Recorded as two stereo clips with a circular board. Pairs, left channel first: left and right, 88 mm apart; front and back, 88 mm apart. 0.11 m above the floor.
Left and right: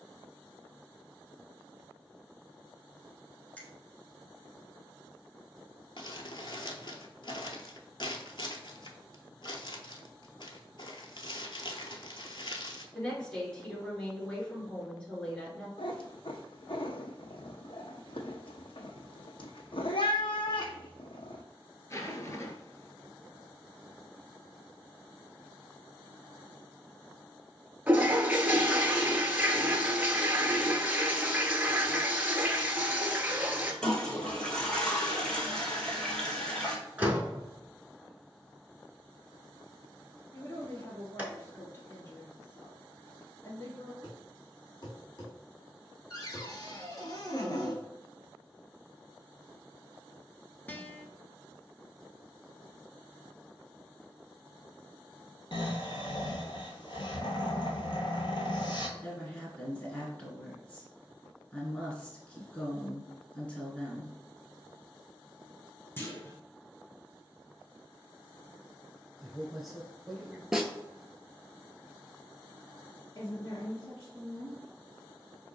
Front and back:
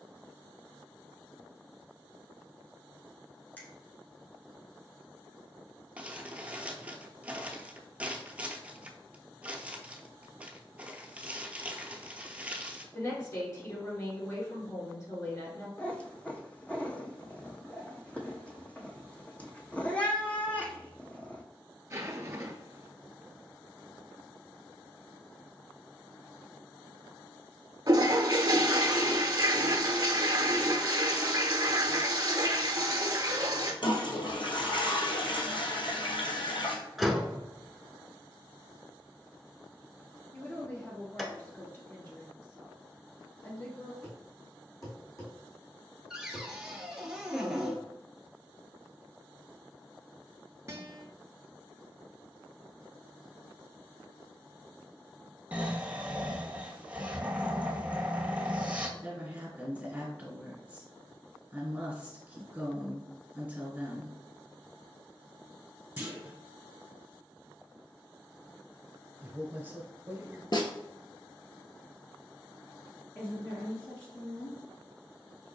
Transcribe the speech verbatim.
The next day, Tito remained away from home until late at night. Whatever happens afterwards, I must keep going until then. I hold myself clear. Isn't there any such thing then?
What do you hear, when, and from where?
3.6 s a finger snap: 35° left, 1.1 m
6.0 s crumpling: 105° left, 0.6 m
12.9 s a woman speaking: 15° left, 1.5 m
15.8 s a cat meowing: 75° left, 0.7 m
21.9 s a zipper: 135° left, 0.6 m
27.9 s a toilet flushing: 155° right, 0.6 m
33.8 s a toilet flushing: 10° left, 1.0 m
37.0 s a door slam: 90° right, 0.8 m
40.3 s a woman speaking: 50° left, 1.6 m
44.0 s a thud: 50° left, 1.9 m
46.1 s a cupboard door: 100° left, 0.9 m
50.7 s a guitar: 145° left, 0.6 m
55.5 s snoring: 105° left, 0.7 m
59.0 s a woman speaking: 140° left, 1.6 m
66.0 s a clunk: 130° left, 1.3 m
69.2 s a man speaking: 175° right, 1.1 m
70.5 s a snare drum: 5° right, 0.8 m
73.2 s a woman speaking: 60° left, 1.9 m